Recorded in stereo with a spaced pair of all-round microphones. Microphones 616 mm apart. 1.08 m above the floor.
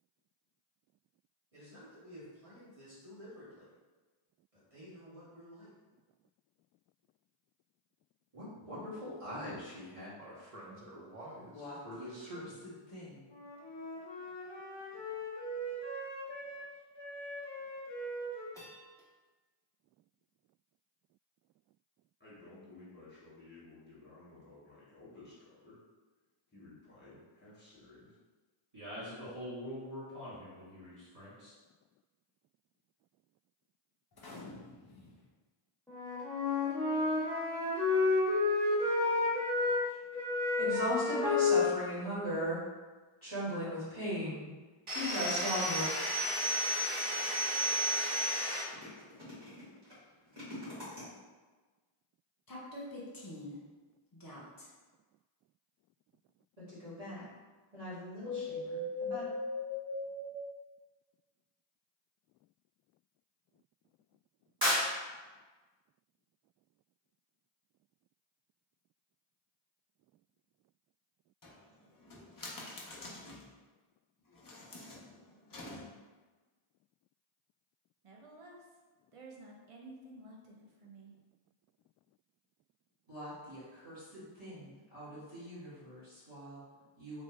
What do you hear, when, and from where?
1.5 s a man speaking: 65° right (ahead or behind), 1.5 m
8.3 s a man speaking: 60° right (ahead or behind), 1.2 m
10.2 s a man speaking: 75° right (ahead or behind), 0.8 m
11.5 s a woman speaking: 60° left (ahead or behind), 0.9 m
13.3 s a flute: 45° left (ahead or behind), 0.6 m
18.5 s a bell: 5° left (ahead or behind), 0.5 m
22.2 s a man speaking: 15° left (ahead or behind), 1.2 m
28.7 s a man speaking: 70° right (ahead or behind), 2.0 m
34.1 s a gunshot: 40° left (ahead or behind), 0.5 m
35.9 s a flute: 5° left (ahead or behind), 1.1 m
40.6 s a woman speaking: 40° right (ahead or behind), 1.6 m
44.9 s sawing: 55° right (ahead or behind), 0.7 m
48.7 s chewing: 40° right (ahead or behind), 1.6 m
52.5 s a woman speaking: 35° left (ahead or behind), 0.6 m
56.6 s a woman speaking: 75° right (ahead or behind), 1.5 m
58.2 s an alarm: 55° right (ahead or behind), 1.5 m
64.6 s a clap: 35° right (ahead or behind), 1.4 m
71.4 s a cupboard door: 35° left (ahead or behind), 0.5 m
78.0 s a woman speaking: 60° right (ahead or behind), 0.6 m
83.1 s a woman speaking: 75° right (ahead or behind), 1.9 m